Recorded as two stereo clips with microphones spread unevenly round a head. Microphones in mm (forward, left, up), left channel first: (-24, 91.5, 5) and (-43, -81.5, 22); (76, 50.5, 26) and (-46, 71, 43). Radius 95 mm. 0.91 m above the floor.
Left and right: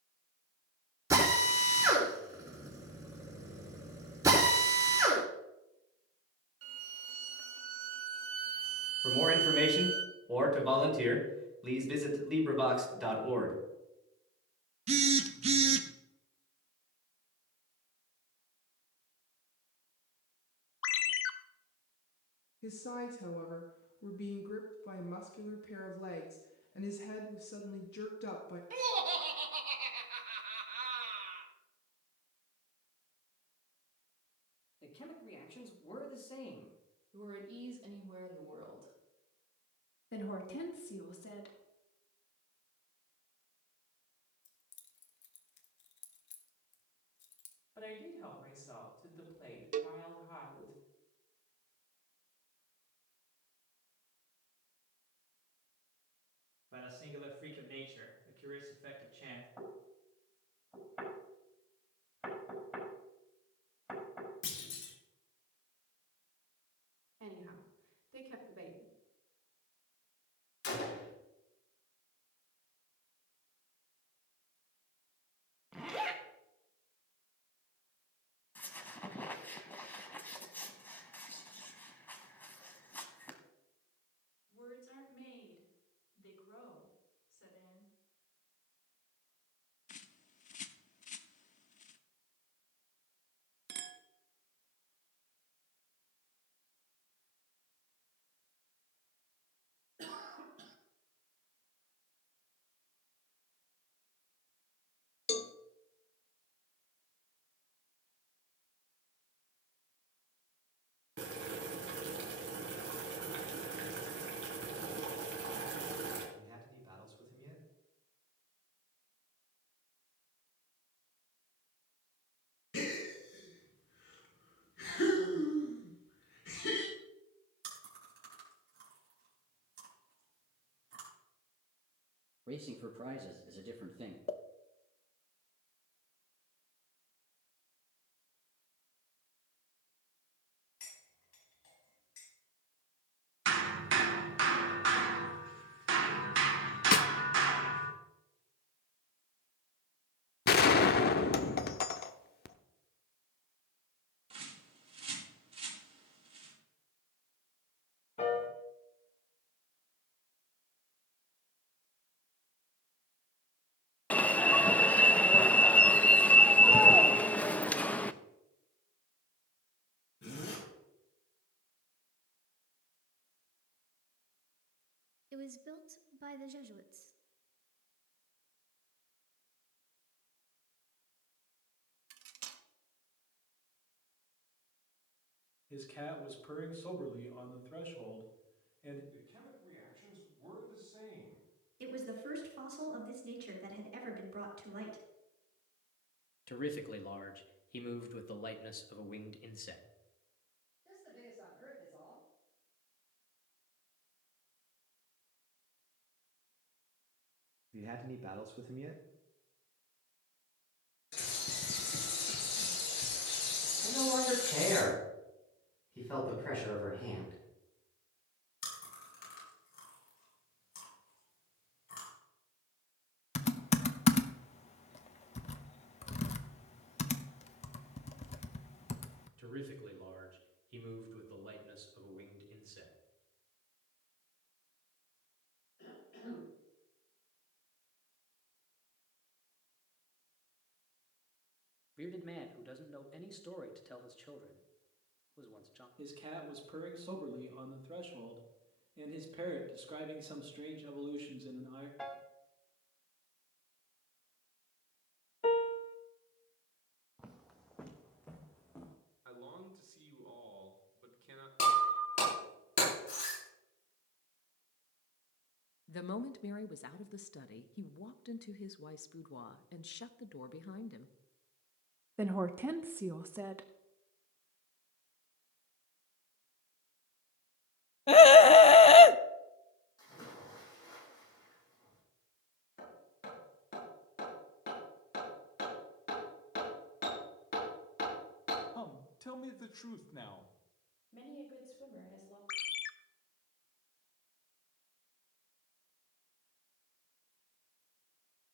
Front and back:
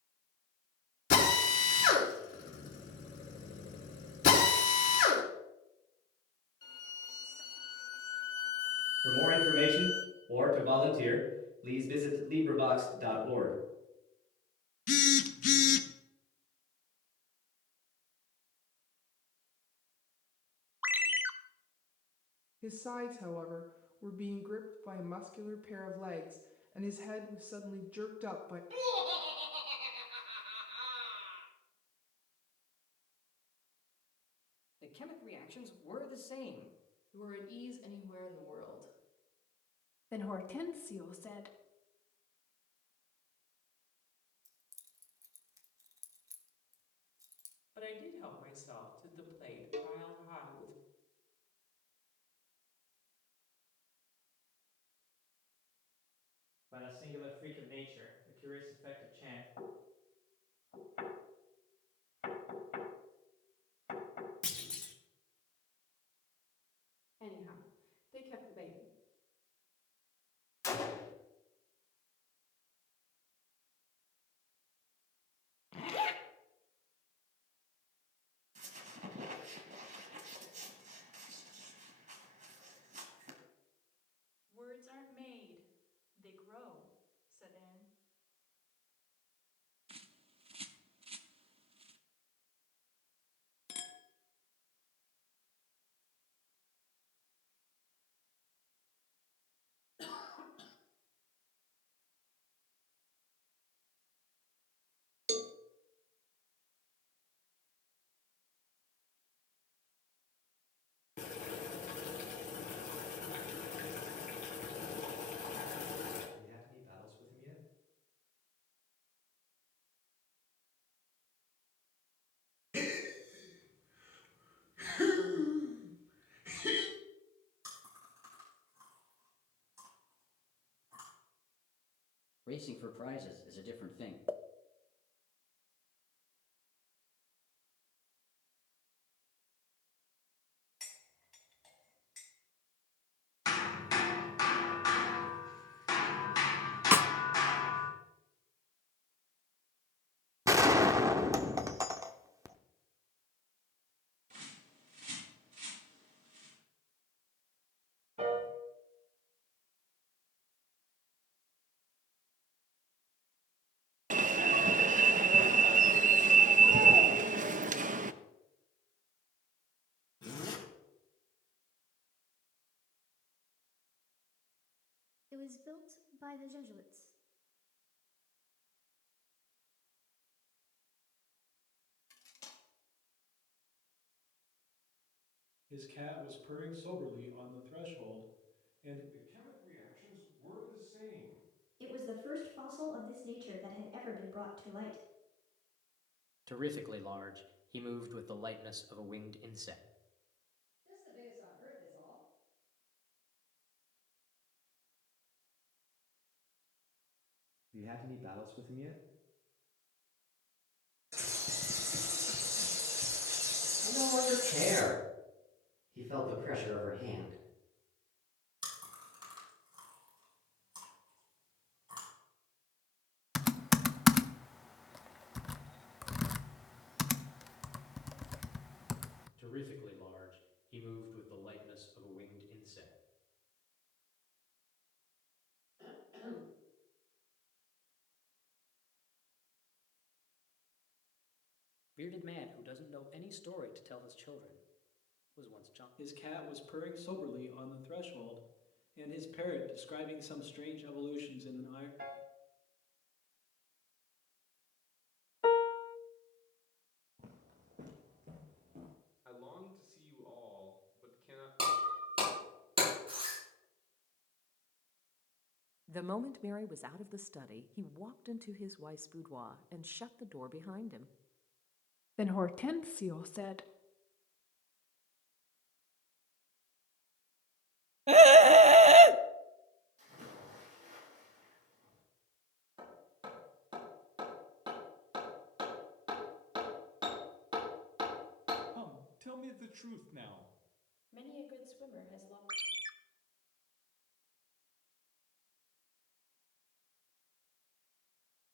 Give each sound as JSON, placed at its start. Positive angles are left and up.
{"t": 1.1, "sound": "a drill", "azimuth_deg": -20, "distance_m": 4.0}
{"t": 6.6, "sound": "a violin", "azimuth_deg": -75, "distance_m": 1.5}
{"t": 9.0, "sound": "a man speaking", "azimuth_deg": 175, "distance_m": 7.5}
{"t": 14.9, "sound": "a phone buzzing", "azimuth_deg": -35, "distance_m": 0.7}
{"t": 20.8, "sound": "a ringtone", "azimuth_deg": 95, "distance_m": 0.8}
{"t": 22.6, "sound": "a woman speaking", "azimuth_deg": 90, "distance_m": 1.4}
{"t": 28.7, "sound": "laughter", "azimuth_deg": -140, "distance_m": 2.5}
{"t": 34.8, "sound": "a man speaking", "azimuth_deg": 25, "distance_m": 2.5}
{"t": 37.1, "sound": "a woman speaking", "azimuth_deg": -35, "distance_m": 3.5}
{"t": 40.1, "sound": "a woman speaking", "azimuth_deg": 60, "distance_m": 2.5}
{"t": 44.5, "sound": "keys jangling", "azimuth_deg": 105, "distance_m": 1.4}
{"t": 47.8, "sound": "a woman speaking", "azimuth_deg": 10, "distance_m": 5.5}
{"t": 49.7, "sound": "a cowbell", "azimuth_deg": -135, "distance_m": 0.5}
{"t": 56.7, "sound": "a man speaking", "azimuth_deg": -120, "distance_m": 2.5}
{"t": 59.6, "sound": "knocking", "azimuth_deg": -5, "distance_m": 5.0}
{"t": 64.4, "sound": "a clunk", "azimuth_deg": 70, "distance_m": 2.5}
{"t": 67.2, "sound": "a woman speaking", "azimuth_deg": -70, "distance_m": 3.5}
{"t": 70.6, "sound": "a gunshot", "azimuth_deg": 55, "distance_m": 2.0}
{"t": 75.7, "sound": "a zipper", "azimuth_deg": -5, "distance_m": 1.3}
{"t": 78.5, "sound": "a squeak", "azimuth_deg": 165, "distance_m": 1.4}
{"t": 84.5, "sound": "a woman speaking", "azimuth_deg": 90, "distance_m": 6.0}
{"t": 89.9, "sound": "a bird", "azimuth_deg": 135, "distance_m": 0.7}
{"t": 93.7, "sound": "a clink", "azimuth_deg": -55, "distance_m": 0.9}
{"t": 100.0, "sound": "a cough", "azimuth_deg": -45, "distance_m": 1.4}
{"t": 105.3, "sound": "a cowbell", "azimuth_deg": 135, "distance_m": 0.6}
{"t": 111.2, "sound": "boiling", "azimuth_deg": -60, "distance_m": 2.5}
{"t": 116.3, "sound": "a man speaking", "azimuth_deg": -160, "distance_m": 6.5}
{"t": 122.7, "sound": "a gasp", "azimuth_deg": 100, "distance_m": 5.5}
{"t": 127.6, "sound": "chewing", "azimuth_deg": -115, "distance_m": 5.0}
{"t": 132.5, "sound": "a man speaking", "azimuth_deg": -35, "distance_m": 1.1}
{"t": 134.3, "sound": "a pop", "azimuth_deg": 95, "distance_m": 0.7}
{"t": 140.8, "sound": "cutlery clinking", "azimuth_deg": 80, "distance_m": 4.5}
{"t": 143.4, "sound": "hammering", "azimuth_deg": -70, "distance_m": 1.6}
{"t": 146.9, "sound": "a snare drum", "azimuth_deg": 95, "distance_m": 0.6}
{"t": 150.5, "sound": "a gunshot", "azimuth_deg": 115, "distance_m": 0.8}
{"t": 154.3, "sound": "a bird", "azimuth_deg": -155, "distance_m": 4.0}
{"t": 158.2, "sound": "a piano", "azimuth_deg": 140, "distance_m": 3.0}
{"t": 164.1, "sound": "an alarm", "azimuth_deg": 160, "distance_m": 0.6}
{"t": 170.2, "sound": "a zipper", "azimuth_deg": 45, "distance_m": 4.0}
{"t": 175.3, "sound": "a woman speaking", "azimuth_deg": -115, "distance_m": 1.0}
{"t": 182.1, "sound": "cutlery clinking", "azimuth_deg": -85, "distance_m": 0.7}
{"t": 185.7, "sound": "a man speaking", "azimuth_deg": 160, "distance_m": 4.5}
{"t": 189.1, "sound": "a man speaking", "azimuth_deg": -160, "distance_m": 6.0}
{"t": 191.8, "sound": "a woman speaking", "azimuth_deg": -130, "distance_m": 3.5}
{"t": 196.5, "sound": "a man speaking", "azimuth_deg": 110, "distance_m": 1.5}
{"t": 200.8, "sound": "a woman speaking", "azimuth_deg": 180, "distance_m": 7.0}
{"t": 207.7, "sound": "a man speaking", "azimuth_deg": -150, "distance_m": 1.1}
{"t": 211.1, "sound": "a bird", "azimuth_deg": 105, "distance_m": 3.5}
{"t": 213.8, "sound": "a man speaking", "azimuth_deg": 165, "distance_m": 7.0}
{"t": 218.6, "sound": "chewing", "azimuth_deg": 115, "distance_m": 7.5}
{"t": 223.3, "sound": "typing on a keyboard", "azimuth_deg": 70, "distance_m": 0.7}
{"t": 229.4, "sound": "a man speaking", "azimuth_deg": -75, "distance_m": 3.5}
{"t": 235.8, "sound": "a cough", "azimuth_deg": 110, "distance_m": 7.5}
{"t": 242.0, "sound": "a man speaking", "azimuth_deg": 0, "distance_m": 1.5}
{"t": 246.0, "sound": "a man speaking", "azimuth_deg": -30, "distance_m": 2.0}
{"t": 252.0, "sound": "a piano", "azimuth_deg": 175, "distance_m": 1.2}
{"t": 255.4, "sound": "a piano", "azimuth_deg": 35, "distance_m": 0.6}
{"t": 257.2, "sound": "footsteps", "azimuth_deg": -175, "distance_m": 1.5}
{"t": 259.2, "sound": "a man speaking", "azimuth_deg": -105, "distance_m": 2.5}
{"t": 261.6, "sound": "breaking glass", "azimuth_deg": 125, "distance_m": 7.0}
{"t": 265.9, "sound": "a woman speaking", "azimuth_deg": 95, "distance_m": 0.7}
{"t": 272.2, "sound": "a woman speaking", "azimuth_deg": -25, "distance_m": 0.6}
{"t": 278.1, "sound": "a scream", "azimuth_deg": 135, "distance_m": 0.6}
{"t": 280.0, "sound": "a splash", "azimuth_deg": 150, "distance_m": 7.0}
{"t": 282.8, "sound": "hammering", "azimuth_deg": 120, "distance_m": 7.0}
{"t": 288.8, "sound": "a man speaking", "azimuth_deg": 150, "distance_m": 1.5}
{"t": 291.1, "sound": "a woman speaking", "azimuth_deg": 25, "distance_m": 4.5}
{"t": 292.5, "sound": "a ringtone", "azimuth_deg": 115, "distance_m": 0.5}